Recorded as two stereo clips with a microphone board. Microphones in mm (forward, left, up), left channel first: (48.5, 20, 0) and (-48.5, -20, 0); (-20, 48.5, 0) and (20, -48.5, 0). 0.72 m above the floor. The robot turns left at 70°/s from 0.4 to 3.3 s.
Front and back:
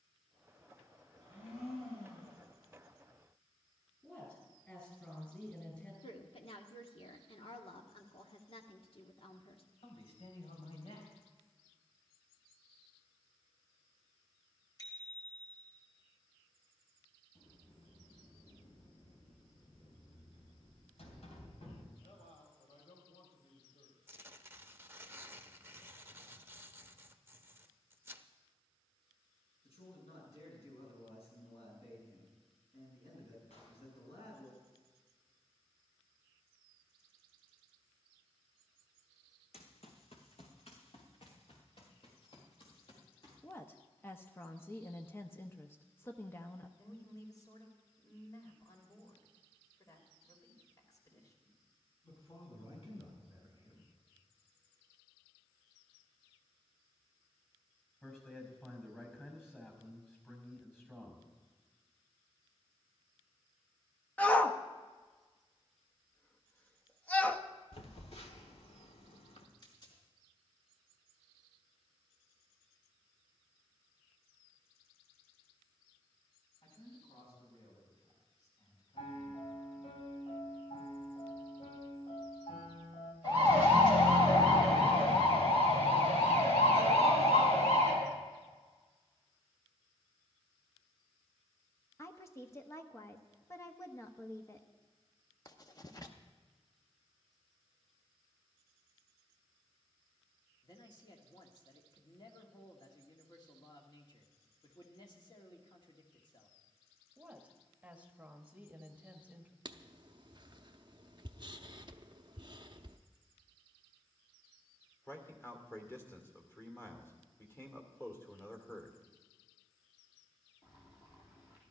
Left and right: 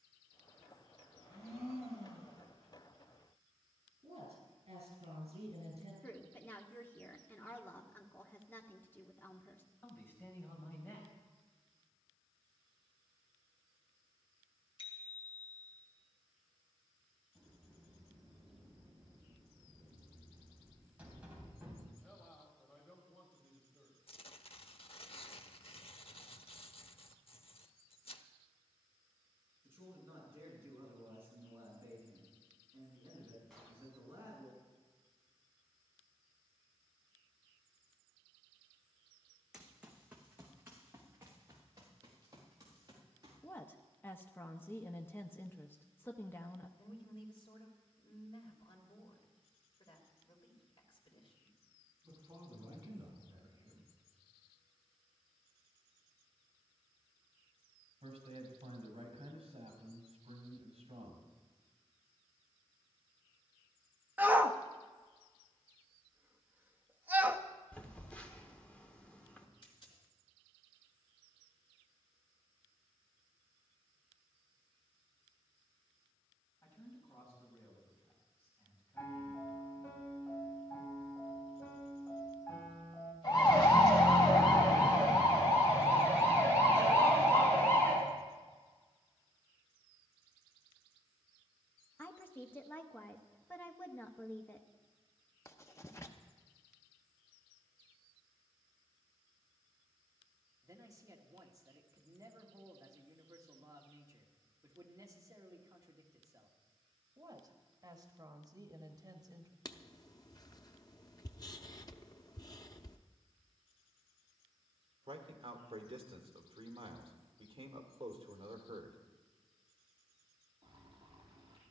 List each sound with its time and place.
1.1 s a blender: 150° left, 7.5 m; by 2.5 s 60° left, 7.5 m
4.0 s a woman speaking: 50° right, 6.5 m
6.0 s a woman speaking: 45° left, 1.4 m
9.8 s a man speaking: 45° left, 4.5 m
14.8 s a bicycle bell: 75° left, 2.5 m
17.4 s a sliding door: 10° left, 3.5 m
22.0 s a man speaking: 30° left, 4.5 m
24.1 s tearing paper: 135° left, 0.7 m
29.6 s a man speaking: straight ahead, 7 m
33.5 s an explosion: 25° left, 5.5 m
39.5 s running footsteps: 15° left, 2.5 m; by 43.3 s 15° right, 5 m
43.4 s a woman speaking: 65° left, 0.7 m
46.8 s a woman speaking: 80° left, 3 m
52.0 s a man speaking: 10° right, 7 m
58.0 s a man speaking: 45° right, 4.5 m
64.2 s a shout: 25° right, 0.8 m
67.7 s a phone buzzing: 35° left, 1.5 m
69.6 s a dropped coin: 70° left, 3 m
76.6 s a man speaking: 50° left, 5.5 m
79.0 s a piano: 40° left, 2.5 m
83.2 s a siren: 65° left, 3.5 m; by 87.9 s 45° left, 5 m
92.0 s a woman speaking: 60° left, 1.1 m
95.5 s writing: 60° left, 0.9 m
100.6 s a man speaking: 15° right, 1.8 m
107.2 s a woman speaking: 90° right, 1.2 m
109.7 s writing: 160° left, 0.7 m
115.1 s a man speaking: 40° right, 2.5 m
120.6 s boiling: 25° right, 3.5 m